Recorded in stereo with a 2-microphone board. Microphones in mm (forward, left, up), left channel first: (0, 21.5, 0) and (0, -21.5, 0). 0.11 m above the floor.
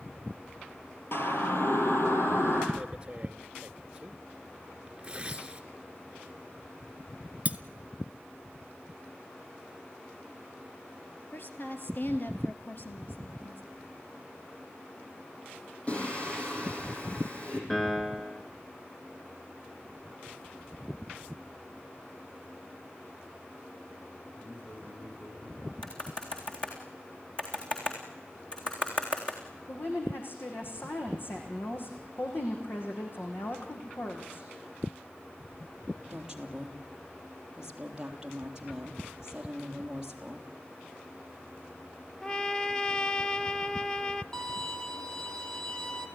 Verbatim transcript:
baca yang baik itu. First class, stand up for person lesson. Stood as silent sentinels, holding the president's analytical words. No trouble, whispered Doctor Martineau, suddenly remorseful.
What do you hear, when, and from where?
1.1 s a siren: 60° left (ahead or behind), 3.5 m; by 2.7 s 70° left (ahead or behind), 5.5 m
2.8 s tearing paper: 20° right (ahead or behind), 1.7 m
7.5 s cutlery clinking: 35° right (ahead or behind), 0.9 m
11.3 s a woman speaking: 50° left (ahead or behind), 2.5 m
15.9 s singing: 30° left (ahead or behind), 6 m
17.7 s a piano: 15° left (ahead or behind), 1.9 m
24.2 s a man speaking: 40° left (ahead or behind), 10 m
25.8 s typing on a keyboard: 30° left (ahead or behind), 4 m
29.7 s a woman speaking: 55° left (ahead or behind), 6.5 m
36.1 s a woman speaking: 20° right (ahead or behind), 3.5 m
42.2 s a trumpet: 20° left (ahead or behind), 0.7 m
44.3 s a violin: 15° left (ahead or behind), 3 m